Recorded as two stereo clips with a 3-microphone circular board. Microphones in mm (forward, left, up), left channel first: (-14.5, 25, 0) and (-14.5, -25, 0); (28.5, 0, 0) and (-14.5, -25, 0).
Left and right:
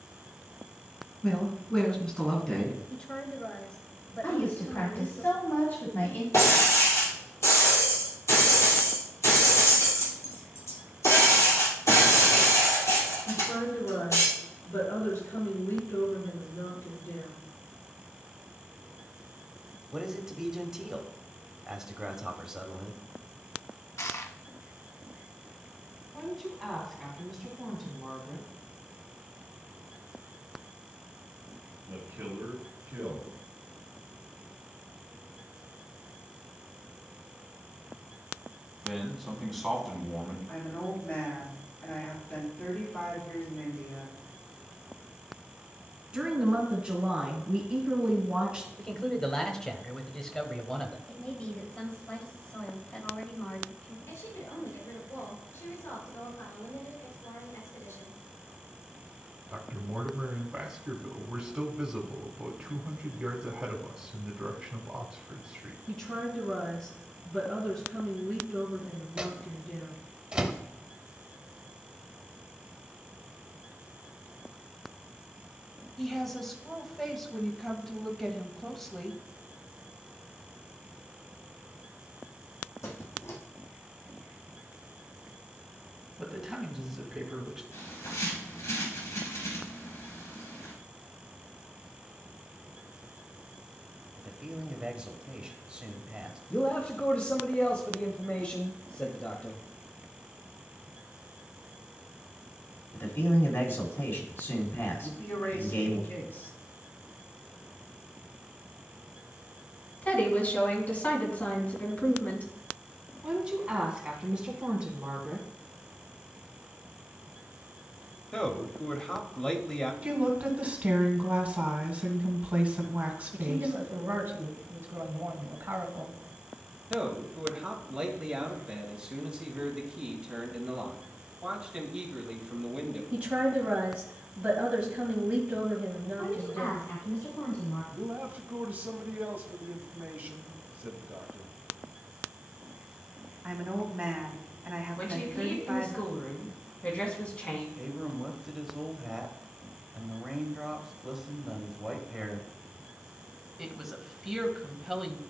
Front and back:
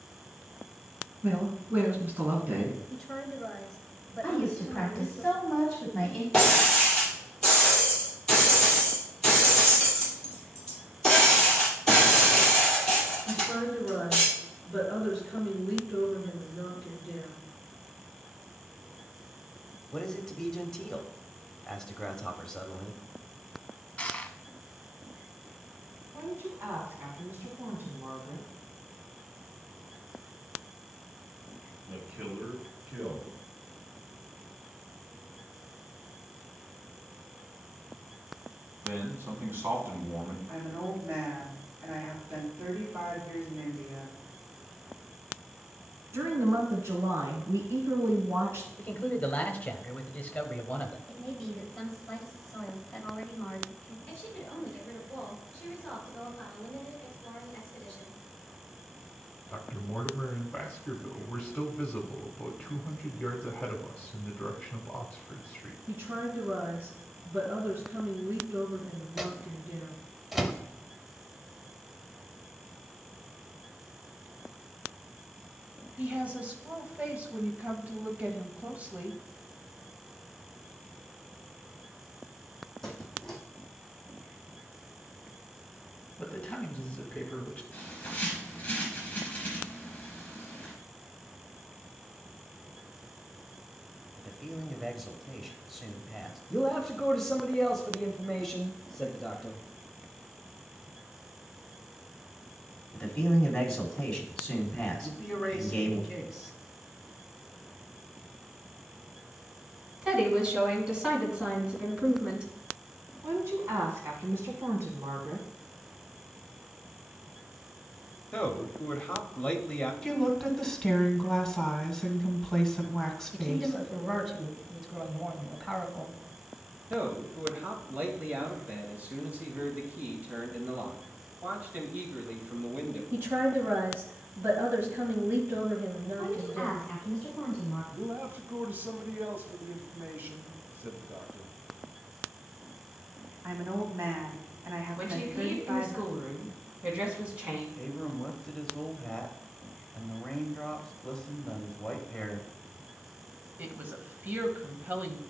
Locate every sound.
1.2 s a man speaking: 165° left, 2.5 m
2.9 s a woman speaking: 90° left, 0.9 m
4.2 s a woman speaking: 105° left, 2 m
6.3 s breaking glass: 105° left, 3.5 m
13.3 s a woman speaking: 110° left, 4 m
19.9 s a man speaking: 30° right, 1.1 m
24.0 s crushing: 90° left, 0.7 m
26.1 s a woman speaking: straight behind, 2.5 m
31.9 s a man speaking: 90° right, 1.8 m
38.8 s a man speaking: 175° right, 2 m
40.5 s a woman speaking: 140° left, 4 m
46.1 s a woman speaking: 160° right, 2.5 m
48.8 s a man speaking: 20° left, 1.0 m
51.1 s a woman speaking: 95° left, 1.3 m
54.1 s a woman speaking: 100° left, 4 m
59.5 s a man speaking: 40° right, 1.0 m
65.9 s a woman speaking: 165° left, 2 m
69.2 s a microwave: 70° right, 0.8 m
76.0 s a woman speaking: 175° left, 1.4 m
82.8 s a squeak: 110° left, 2 m
86.2 s a man speaking: 25° right, 1.5 m
87.7 s a bird: 90° left, 3.5 m
94.2 s a man speaking: 65° right, 1.1 m
96.5 s a man speaking: 100° left, 1.0 m
102.9 s a man speaking: 100° left, 1.7 m
105.0 s a man speaking: 120° left, 2.5 m
110.0 s a woman speaking: 145° left, 2.5 m
113.2 s a woman speaking: 155° right, 2.5 m
118.3 s a man speaking: 40° left, 0.9 m
120.0 s a woman speaking: 50° right, 1.7 m
123.3 s a woman speaking: 65° right, 1.7 m
126.9 s a man speaking: 140° right, 1.6 m
133.1 s a woman speaking: 145° right, 1.3 m
136.2 s a woman speaking: 95° left, 2.0 m
137.9 s a man speaking: 125° right, 1.2 m
143.4 s a woman speaking: 150° right, 2.0 m
145.0 s a woman speaking: 150° left, 2.5 m
147.8 s a man speaking: 20° right, 1.3 m
153.6 s a woman speaking: 170° right, 1.1 m